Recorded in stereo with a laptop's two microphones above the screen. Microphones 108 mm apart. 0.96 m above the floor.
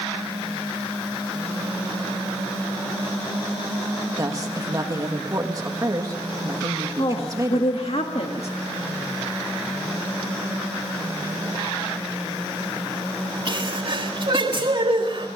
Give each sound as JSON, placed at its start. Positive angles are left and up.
{"t": 4.2, "sound": "a woman speaking", "side_deg": -30, "distance_m": 1.5}
{"t": 7.0, "sound": "a woman speaking", "side_deg": 70, "distance_m": 1.8}
{"t": 13.5, "sound": "a sneeze", "side_deg": -50, "distance_m": 1.9}